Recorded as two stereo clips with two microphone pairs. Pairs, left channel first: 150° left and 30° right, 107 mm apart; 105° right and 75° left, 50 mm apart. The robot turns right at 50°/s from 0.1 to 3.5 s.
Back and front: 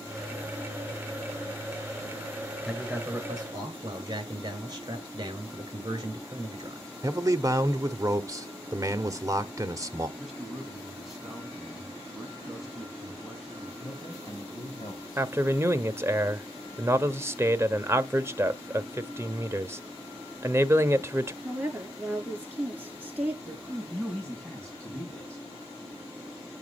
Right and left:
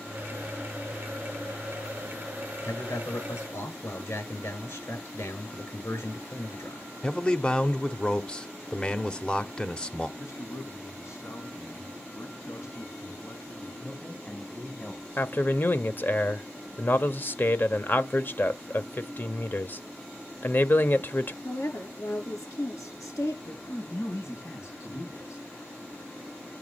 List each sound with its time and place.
2.6 s a man speaking: 125° right, 5 m; by 6.9 s 80° right, 5 m
7.0 s a man speaking: 55° right, 1.1 m
10.2 s a man speaking: 120° right, 4 m
13.8 s a man speaking: 165° right, 3 m
15.2 s a man speaking: 90° right, 1.1 m
21.4 s a woman speaking: 105° right, 6.5 m
23.4 s a man speaking: 125° right, 4.5 m